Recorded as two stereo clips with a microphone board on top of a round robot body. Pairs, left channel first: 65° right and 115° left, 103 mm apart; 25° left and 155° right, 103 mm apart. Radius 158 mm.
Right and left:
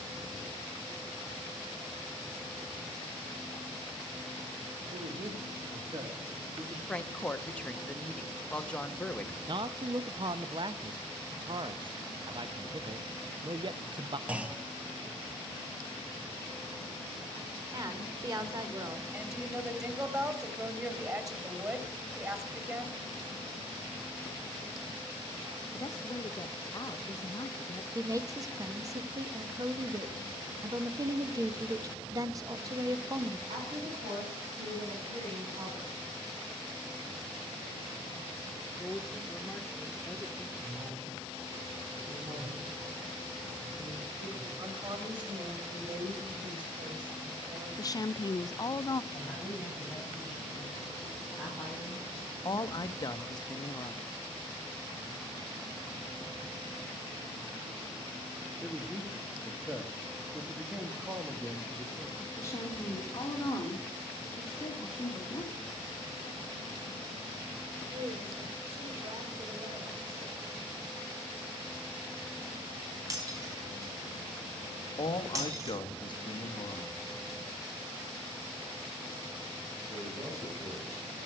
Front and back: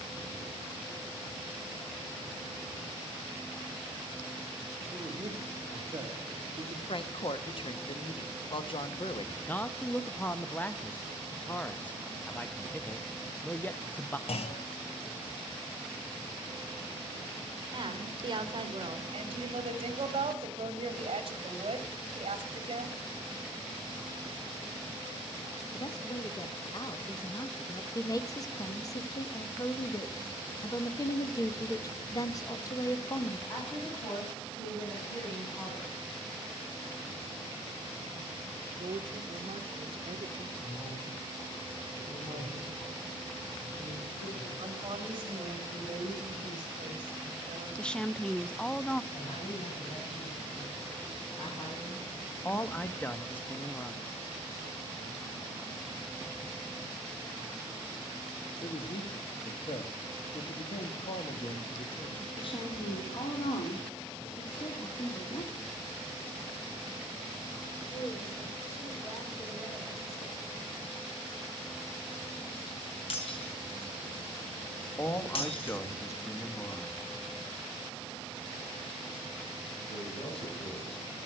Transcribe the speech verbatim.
The Frank Court returned to the meeting, while John Berwick did not look upon the blackness of Tara, alike to Hippo, nor yet to Buckle. And the outside world. And do you know the dingle bells that go near the edge of the wood? He asked again. The best way to get out is an architect who makes his plan simply and wholly writ, and on the feeling of duty which thence ought to lay upon him. After the court, we were included in Harvard. The champagne was all gone. All I've done is bring him on. It was useless to protest, so she became calm again to the king. The champagne was all gone. It still happened with nothing. Furiously, she was glad to get away, she said. All I've done is bring him on. There was also George.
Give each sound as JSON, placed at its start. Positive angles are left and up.
{"t": 4.9, "sound": "a man speaking", "azimuth_deg": 125, "distance_m": 2.5}
{"t": 6.9, "sound": "a woman speaking", "azimuth_deg": 10, "distance_m": 1.2}
{"t": 9.5, "sound": "a man speaking", "azimuth_deg": 90, "distance_m": 0.8}
{"t": 14.3, "sound": "a clunk", "azimuth_deg": 35, "distance_m": 1.0}
{"t": 17.7, "sound": "a woman speaking", "azimuth_deg": 160, "distance_m": 2.5}
{"t": 19.1, "sound": "a woman speaking", "azimuth_deg": 175, "distance_m": 2.0}
{"t": 25.7, "sound": "a woman speaking", "azimuth_deg": -20, "distance_m": 0.9}
{"t": 27.9, "sound": "a woman speaking", "azimuth_deg": 65, "distance_m": 1.3}
{"t": 33.5, "sound": "a woman speaking", "azimuth_deg": 90, "distance_m": 6.5}
{"t": 38.8, "sound": "a woman speaking", "azimuth_deg": -155, "distance_m": 1.0}
{"t": 40.6, "sound": "a man speaking", "azimuth_deg": 85, "distance_m": 9.0}
{"t": 44.6, "sound": "a woman speaking", "azimuth_deg": 155, "distance_m": 4.0}
{"t": 47.8, "sound": "a woman speaking", "azimuth_deg": -55, "distance_m": 0.5}
{"t": 49.1, "sound": "a man speaking", "azimuth_deg": 20, "distance_m": 5.5}
{"t": 52.5, "sound": "a man speaking", "azimuth_deg": -40, "distance_m": 1.1}
{"t": 58.6, "sound": "a man speaking", "azimuth_deg": 35, "distance_m": 1.6}
{"t": 62.4, "sound": "a woman speaking", "azimuth_deg": -5, "distance_m": 2.5}
{"t": 67.9, "sound": "a woman speaking", "azimuth_deg": 80, "distance_m": 4.5}
{"t": 73.1, "sound": "breaking glass", "azimuth_deg": 55, "distance_m": 3.5}
{"t": 75.0, "sound": "a man speaking", "azimuth_deg": -35, "distance_m": 1.2}
{"t": 79.9, "sound": "a man speaking", "azimuth_deg": 55, "distance_m": 5.0}